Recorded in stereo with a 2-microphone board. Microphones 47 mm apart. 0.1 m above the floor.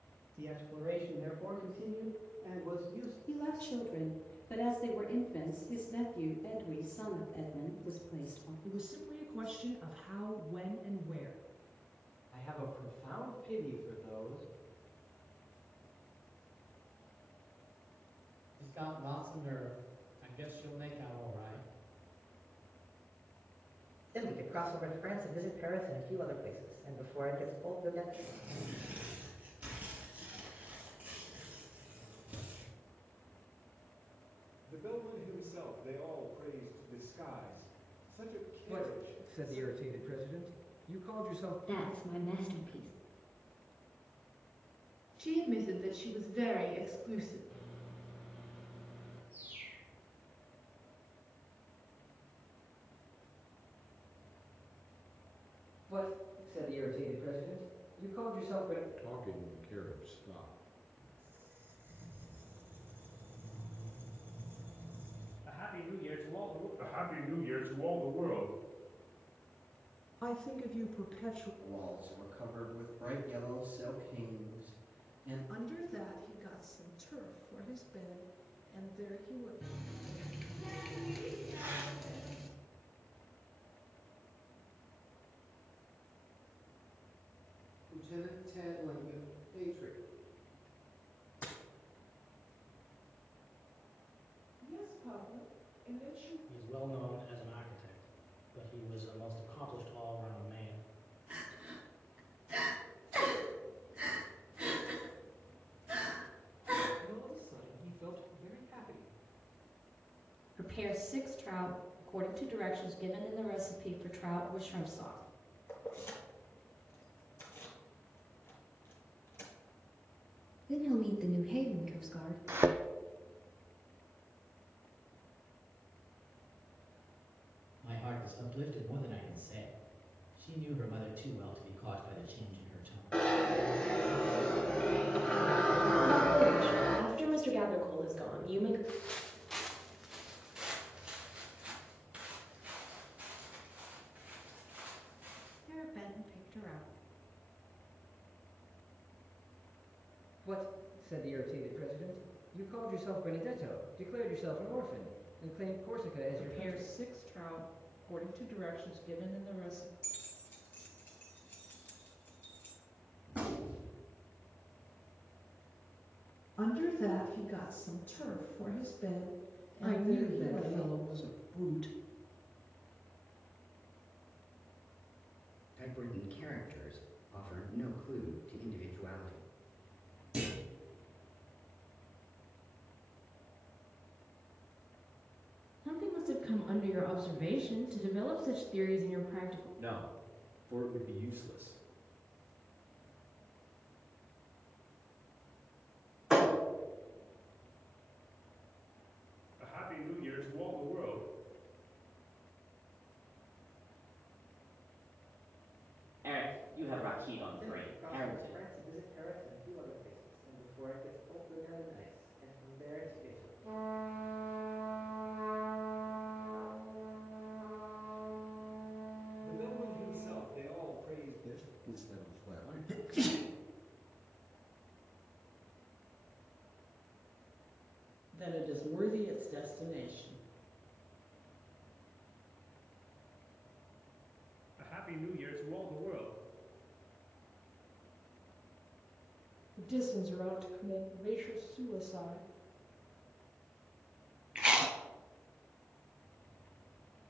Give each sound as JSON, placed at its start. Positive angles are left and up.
{"t": 0.4, "sound": "a man speaking", "side_deg": -55, "distance_m": 2.0}
{"t": 3.3, "sound": "a woman speaking", "side_deg": 50, "distance_m": 2.5}
{"t": 8.6, "sound": "a woman speaking", "side_deg": -20, "distance_m": 1.4}
{"t": 12.3, "sound": "a man speaking", "side_deg": 20, "distance_m": 3.5}
{"t": 18.6, "sound": "a man speaking", "side_deg": -55, "distance_m": 3.0}
{"t": 24.1, "sound": "a man speaking", "side_deg": -50, "distance_m": 2.5}
{"t": 28.1, "sound": "tearing paper", "side_deg": -40, "distance_m": 2.0}
{"t": 34.6, "sound": "a man speaking", "side_deg": -55, "distance_m": 4.0}
{"t": 38.7, "sound": "a man speaking", "side_deg": -20, "distance_m": 1.2}
{"t": 41.7, "sound": "a woman speaking", "side_deg": 35, "distance_m": 1.9}
{"t": 45.2, "sound": "a woman speaking", "side_deg": -15, "distance_m": 1.8}
{"t": 47.5, "sound": "a microwave", "side_deg": 10, "distance_m": 2.0}
{"t": 49.3, "sound": "a bird", "side_deg": -40, "distance_m": 3.5}
{"t": 55.9, "sound": "a man speaking", "side_deg": -30, "distance_m": 3.0}
{"t": 58.9, "sound": "a man speaking", "side_deg": 15, "distance_m": 1.2}
{"t": 61.0, "sound": "a squeak", "side_deg": -50, "distance_m": 1.9}
{"t": 65.5, "sound": "a man speaking", "side_deg": 40, "distance_m": 2.0}
{"t": 66.8, "sound": "a man speaking", "side_deg": -55, "distance_m": 3.0}
{"t": 70.2, "sound": "a woman speaking", "side_deg": 20, "distance_m": 1.1}
{"t": 71.6, "sound": "a man speaking", "side_deg": -40, "distance_m": 2.5}
{"t": 75.5, "sound": "a woman speaking", "side_deg": 10, "distance_m": 1.7}
{"t": 79.6, "sound": "a running tap", "side_deg": 0, "distance_m": 1.1}
{"t": 81.5, "sound": "tearing paper", "side_deg": -85, "distance_m": 2.0}
{"t": 87.9, "sound": "a man speaking", "side_deg": -10, "distance_m": 3.0}
{"t": 91.4, "sound": "a dropped coin", "side_deg": 40, "distance_m": 1.6}
{"t": 94.6, "sound": "a woman speaking", "side_deg": -20, "distance_m": 3.5}
{"t": 96.5, "sound": "a man speaking", "side_deg": 40, "distance_m": 4.0}
{"t": 101.3, "sound": "crying", "side_deg": -35, "distance_m": 1.4}
{"t": 107.0, "sound": "a man speaking", "side_deg": -50, "distance_m": 1.9}
{"t": 110.6, "sound": "a woman speaking", "side_deg": -5, "distance_m": 1.5}
{"t": 115.7, "sound": "keys jangling", "side_deg": 60, "distance_m": 1.6}
{"t": 120.7, "sound": "a woman speaking", "side_deg": -10, "distance_m": 1.9}
{"t": 122.5, "sound": "a thud", "side_deg": -60, "distance_m": 0.5}
{"t": 127.8, "sound": "a man speaking", "side_deg": -40, "distance_m": 3.0}
{"t": 133.1, "sound": "a zipper", "side_deg": 25, "distance_m": 1.1}
{"t": 136.0, "sound": "a woman speaking", "side_deg": -20, "distance_m": 2.5}
{"t": 138.9, "sound": "footsteps", "side_deg": 30, "distance_m": 1.0}
{"t": 145.7, "sound": "a woman speaking", "side_deg": 10, "distance_m": 1.4}
{"t": 150.4, "sound": "a man speaking", "side_deg": -15, "distance_m": 1.3}
{"t": 156.3, "sound": "a woman speaking", "side_deg": 15, "distance_m": 1.7}
{"t": 160.0, "sound": "keys jangling", "side_deg": 50, "distance_m": 1.7}
{"t": 163.3, "sound": "a gunshot", "side_deg": -25, "distance_m": 3.5}
{"t": 166.6, "sound": "a woman speaking", "side_deg": 40, "distance_m": 1.7}
{"t": 169.8, "sound": "a woman speaking", "side_deg": 15, "distance_m": 1.4}
{"t": 175.8, "sound": "a man speaking", "side_deg": 35, "distance_m": 2.5}
{"t": 180.3, "sound": "a clunk", "side_deg": -20, "distance_m": 3.0}
{"t": 185.8, "sound": "a woman speaking", "side_deg": -20, "distance_m": 1.4}
{"t": 189.8, "sound": "a man speaking", "side_deg": -55, "distance_m": 2.5}
{"t": 196.3, "sound": "a thud", "side_deg": -10, "distance_m": 2.5}
{"t": 199.6, "sound": "a man speaking", "side_deg": -15, "distance_m": 2.5}
{"t": 206.2, "sound": "a man speaking", "side_deg": -65, "distance_m": 3.0}
{"t": 207.6, "sound": "a man speaking", "side_deg": -50, "distance_m": 2.5}
{"t": 213.6, "sound": "a trumpet", "side_deg": -45, "distance_m": 3.5}
{"t": 219.4, "sound": "a man speaking", "side_deg": -55, "distance_m": 3.5}
{"t": 221.4, "sound": "a man speaking", "side_deg": -10, "distance_m": 2.0}
{"t": 222.9, "sound": "a sneeze", "side_deg": 5, "distance_m": 1.1}
{"t": 228.3, "sound": "a woman speaking", "side_deg": -40, "distance_m": 1.7}
{"t": 234.8, "sound": "a man speaking", "side_deg": -30, "distance_m": 1.4}
{"t": 239.8, "sound": "a woman speaking", "side_deg": -10, "distance_m": 2.5}
{"t": 244.6, "sound": "chewing", "side_deg": -20, "distance_m": 1.1}